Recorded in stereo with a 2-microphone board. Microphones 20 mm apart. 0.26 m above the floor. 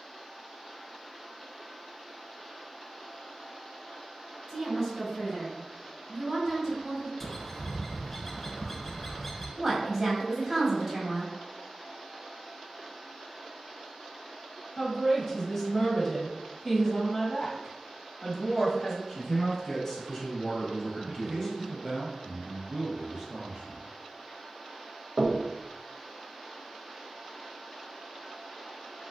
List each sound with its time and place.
4.5 s a woman speaking: 15° right (ahead or behind), 1.8 m
7.2 s a bird: 15° left (ahead or behind), 0.8 m
9.6 s a woman speaking: 25° right (ahead or behind), 1.3 m
14.8 s a woman speaking: 15° left (ahead or behind), 1.2 m
19.1 s a man speaking: 25° left (ahead or behind), 1.4 m
21.1 s a man speaking: 40° right (ahead or behind), 1.6 m
25.2 s knocking: 25° right (ahead or behind), 0.6 m